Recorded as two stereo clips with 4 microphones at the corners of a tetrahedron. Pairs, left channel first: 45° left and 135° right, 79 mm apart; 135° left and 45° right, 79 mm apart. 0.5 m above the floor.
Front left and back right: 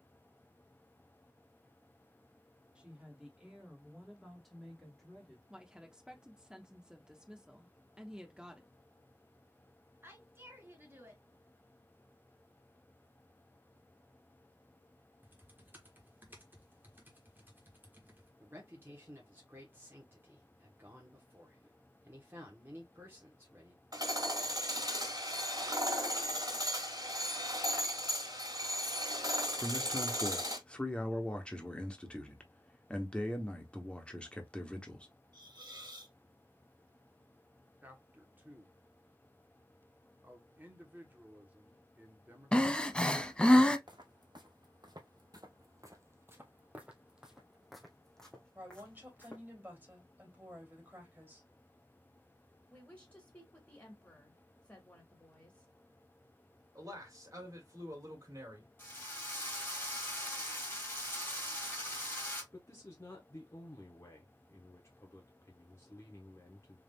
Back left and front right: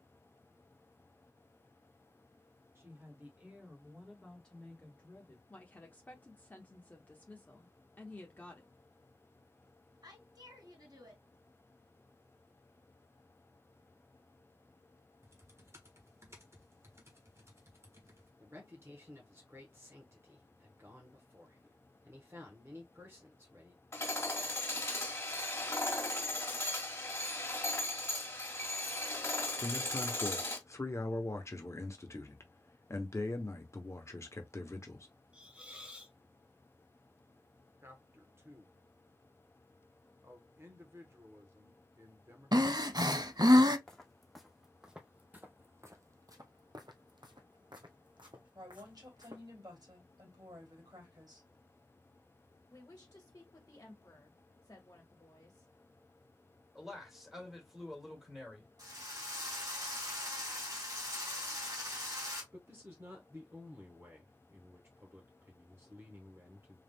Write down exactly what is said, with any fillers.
She had the air of one about to make a dreaded... Mike had expected sentence of dismissal, and he had got it. I dare you to do it! The reputation of his great sanctity had gone before him, and he found many persons ready. From this time forth, three-hour watches were instituted, and day and night the watchers kept their vigils. Chapter two of Individualism in Democracy. Fry one chopped onion in butter and pour over the crackers. We wish to speak with the Emperor, said one of the boys. Alas, out of it flew a little canary. But this is not the only way in which public opinion is leading men to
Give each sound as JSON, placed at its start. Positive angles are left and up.
{"t": 2.8, "sound": "a woman speaking", "azimuth_deg": -70, "distance_m": 1.5}
{"t": 5.5, "sound": "a woman speaking", "azimuth_deg": 160, "distance_m": 0.7}
{"t": 10.0, "sound": "a woman speaking", "azimuth_deg": -75, "distance_m": 3.0}
{"t": 15.2, "sound": "typing on a keyboard", "azimuth_deg": -80, "distance_m": 1.3}
{"t": 18.4, "sound": "a man speaking", "azimuth_deg": -85, "distance_m": 1.1}
{"t": 23.9, "sound": "hammering", "azimuth_deg": -170, "distance_m": 1.6}
{"t": 29.6, "sound": "a man speaking", "azimuth_deg": 115, "distance_m": 0.9}
{"t": 35.3, "sound": "a hiss", "azimuth_deg": -120, "distance_m": 1.1}
{"t": 37.8, "sound": "a man speaking", "azimuth_deg": -80, "distance_m": 1.2}
{"t": 42.5, "sound": "breathing", "azimuth_deg": -30, "distance_m": 0.5}
{"t": 43.9, "sound": "footsteps", "azimuth_deg": -140, "distance_m": 1.4}
{"t": 48.5, "sound": "a woman speaking", "azimuth_deg": -70, "distance_m": 2.5}
{"t": 52.7, "sound": "a woman speaking", "azimuth_deg": 105, "distance_m": 1.5}
{"t": 56.8, "sound": "a man speaking", "azimuth_deg": -130, "distance_m": 1.9}
{"t": 58.8, "sound": "a drill", "azimuth_deg": -15, "distance_m": 2.5}
{"t": 62.5, "sound": "a man speaking", "azimuth_deg": 5, "distance_m": 0.9}